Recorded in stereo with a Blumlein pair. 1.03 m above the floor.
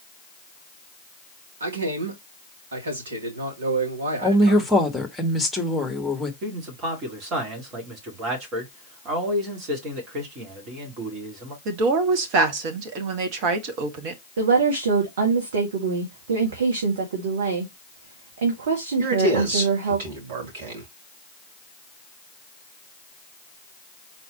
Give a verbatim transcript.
I came. I hesitated, not knowing why I Only her father and Mister Lorry were with... Students of popular science, like Mister Blatchford, are always insisting that Christianity and Buddhism are... The door was fastened, and when they tried to open it... The letter showed unmistakably their impatience at the delay, and questioned Here her it is, after her help... continued Barbicane.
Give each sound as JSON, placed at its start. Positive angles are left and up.
{"t": 1.6, "sound": "a man speaking", "azimuth_deg": -65, "distance_m": 2.0}
{"t": 4.2, "sound": "a woman speaking", "azimuth_deg": 5, "distance_m": 1.6}
{"t": 6.4, "sound": "a man speaking", "azimuth_deg": -35, "distance_m": 2.5}
{"t": 11.7, "sound": "a woman speaking", "azimuth_deg": -45, "distance_m": 1.3}
{"t": 14.4, "sound": "a woman speaking", "azimuth_deg": -60, "distance_m": 1.5}
{"t": 19.0, "sound": "a man speaking", "azimuth_deg": -55, "distance_m": 2.5}